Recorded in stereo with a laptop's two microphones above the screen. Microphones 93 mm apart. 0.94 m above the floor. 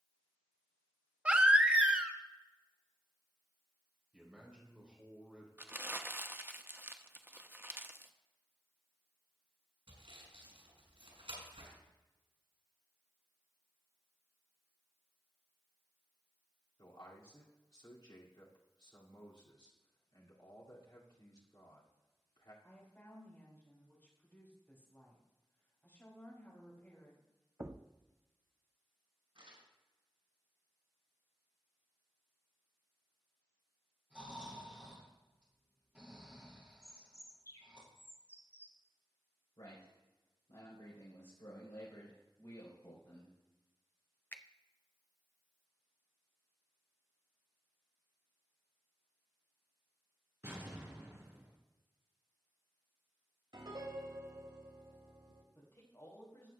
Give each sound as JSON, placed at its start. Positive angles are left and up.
{"t": 1.2, "sound": "a baby crying", "side_deg": -15, "distance_m": 1.0}
{"t": 4.1, "sound": "a man speaking", "side_deg": -10, "distance_m": 3.5}
{"t": 5.6, "sound": "crumpling", "side_deg": -25, "distance_m": 0.7}
{"t": 9.9, "sound": "sawing", "side_deg": -80, "distance_m": 5.0}
{"t": 16.8, "sound": "a man speaking", "side_deg": 55, "distance_m": 2.0}
{"t": 22.6, "sound": "a woman speaking", "side_deg": 25, "distance_m": 3.5}
{"t": 27.6, "sound": "a thud", "side_deg": -30, "distance_m": 0.6}
{"t": 29.4, "sound": "crumpling", "side_deg": -80, "distance_m": 4.0}
{"t": 34.1, "sound": "snoring", "side_deg": -10, "distance_m": 5.5}
{"t": 36.8, "sound": "a bird", "side_deg": -85, "distance_m": 1.6}
{"t": 39.6, "sound": "a man speaking", "side_deg": 55, "distance_m": 3.0}
{"t": 44.3, "sound": "a finger snap", "side_deg": 25, "distance_m": 0.5}
{"t": 50.4, "sound": "an explosion", "side_deg": -30, "distance_m": 2.0}
{"t": 53.5, "sound": "a piano", "side_deg": -60, "distance_m": 1.5}
{"t": 55.5, "sound": "a woman speaking", "side_deg": 40, "distance_m": 5.0}